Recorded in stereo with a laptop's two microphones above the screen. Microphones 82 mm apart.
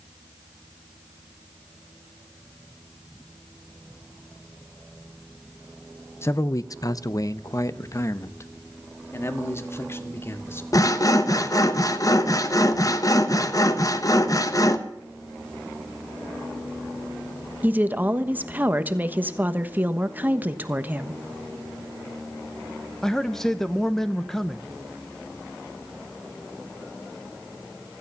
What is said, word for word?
Several weeks passed away in quiet retirement, and Emily's affliction began to subside. He did all in his power to make his father feel more kindly toward him. I heard him say that more men were coming.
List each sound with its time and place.
6.2 s a man speaking: 30° left (ahead or behind), 0.5 m
10.7 s sawing: 45° left (ahead or behind), 1.0 m
17.6 s a woman speaking: 20° right (ahead or behind), 1.2 m
23.0 s a man speaking: 5° left (ahead or behind), 0.6 m